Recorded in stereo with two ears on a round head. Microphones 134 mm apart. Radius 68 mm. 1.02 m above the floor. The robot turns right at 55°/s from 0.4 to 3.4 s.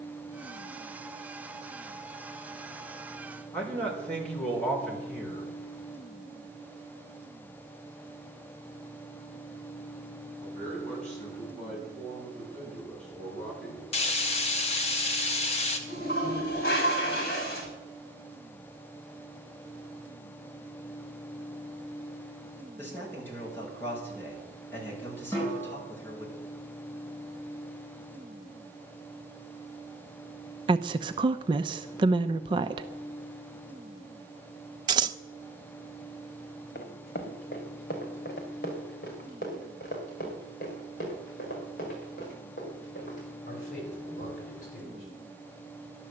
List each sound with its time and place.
3.5 s a man speaking: 5° left (ahead or behind), 4.5 m
10.4 s a man speaking: 5° left (ahead or behind), 8.5 m
13.9 s frying: 40° left (ahead or behind), 1.8 m
15.9 s a toilet flushing: 65° left (ahead or behind), 5.5 m
22.8 s a man speaking: 15° left (ahead or behind), 6 m
25.3 s a snare drum: 15° left (ahead or behind), 9 m
30.7 s a woman speaking: 30° right (ahead or behind), 0.7 m
34.9 s scissors: 30° right (ahead or behind), 0.8 m
36.8 s running footsteps: 65° left (ahead or behind), 3 m; by 43.4 s 55° left (ahead or behind), 10.5 m
43.5 s a man speaking: 50° left (ahead or behind), 8 m